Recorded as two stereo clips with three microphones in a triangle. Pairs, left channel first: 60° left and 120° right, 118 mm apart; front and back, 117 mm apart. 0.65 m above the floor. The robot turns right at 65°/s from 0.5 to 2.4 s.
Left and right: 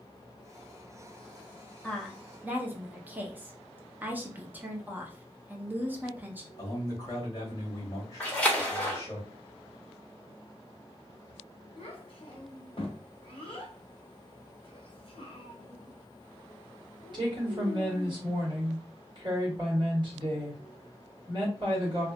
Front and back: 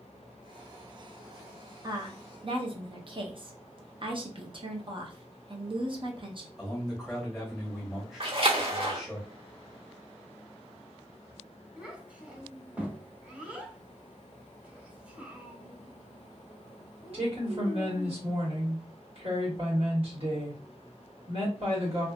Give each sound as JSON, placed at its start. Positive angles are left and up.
{"t": 1.8, "sound": "a woman speaking", "azimuth_deg": 135, "distance_m": 0.6}
{"t": 6.6, "sound": "a man speaking", "azimuth_deg": 95, "distance_m": 1.4}
{"t": 8.2, "sound": "a splash", "azimuth_deg": 135, "distance_m": 0.9}
{"t": 11.8, "sound": "a child speaking", "azimuth_deg": 100, "distance_m": 1.0}
{"t": 17.1, "sound": "a woman speaking", "azimuth_deg": -160, "distance_m": 1.6}